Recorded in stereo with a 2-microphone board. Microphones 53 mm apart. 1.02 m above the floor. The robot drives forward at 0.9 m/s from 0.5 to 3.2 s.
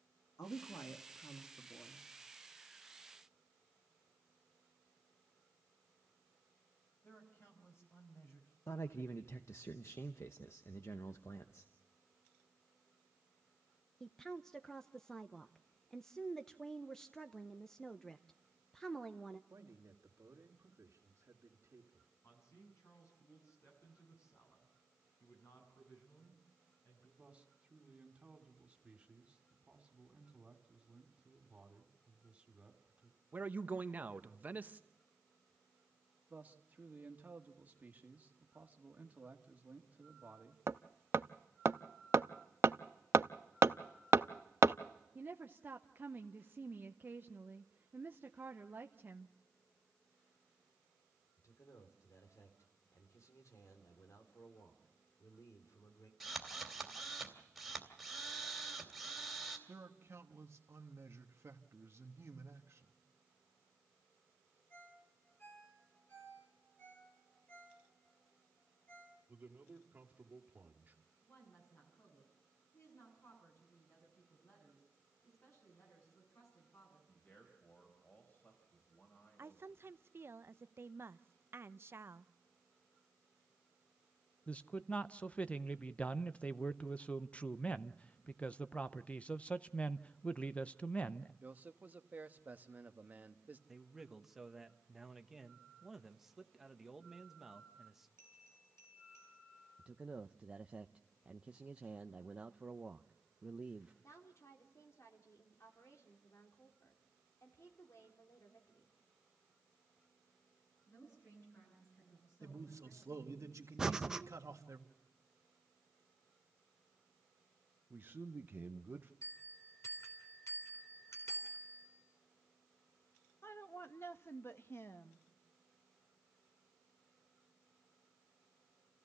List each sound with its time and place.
0.4 s a woman speaking: 75° left (ahead or behind), 1.5 m; by 2.0 s 50° left (ahead or behind), 1.9 m
7.0 s a man speaking: 50° left (ahead or behind), 5 m
8.7 s a man speaking: 60° left (ahead or behind), 0.8 m
14.0 s a woman speaking: 10° left (ahead or behind), 0.6 m
19.5 s a man speaking: 75° right (ahead or behind), 2.5 m
22.2 s a man speaking: 65° left (ahead or behind), 7.5 m
27.2 s a man speaking: 20° right (ahead or behind), 2.5 m
33.3 s a man speaking: 30° right (ahead or behind), 0.9 m
36.3 s a man speaking: 30° right (ahead or behind), 1.8 m
40.7 s hammering: 55° right (ahead or behind), 0.6 m
45.1 s a woman speaking: 35° right (ahead or behind), 0.8 m
51.4 s a man speaking: 75° left (ahead or behind), 3.5 m
56.2 s a drill: centre (ahead or behind), 3 m
59.7 s a man speaking: 55° right (ahead or behind), 1.3 m
64.7 s a ringtone: 35° left (ahead or behind), 8 m
69.3 s a man speaking: 35° right (ahead or behind), 2 m
71.2 s a woman speaking: 60° left (ahead or behind), 8.5 m
77.1 s a man speaking: 35° left (ahead or behind), 4.5 m
79.4 s a woman speaking: 45° right (ahead or behind), 0.7 m
84.5 s a man speaking: 25° left (ahead or behind), 0.6 m
91.4 s a man speaking: 30° right (ahead or behind), 1.0 m
93.7 s a man speaking: 5° right (ahead or behind), 1.2 m
98.2 s a bell: 55° left (ahead or behind), 9 m
99.8 s a man speaking: 20° right (ahead or behind), 0.6 m
104.0 s a woman speaking: 65° left (ahead or behind), 3 m
110.9 s a woman speaking: 55° left (ahead or behind), 10 m
112.4 s a man speaking: 70° right (ahead or behind), 1.8 m
113.8 s breathing: 10° right (ahead or behind), 0.6 m
117.9 s a man speaking: 35° right (ahead or behind), 0.8 m
119.2 s a bell: 60° left (ahead or behind), 4 m
123.4 s a woman speaking: 50° left (ahead or behind), 0.9 m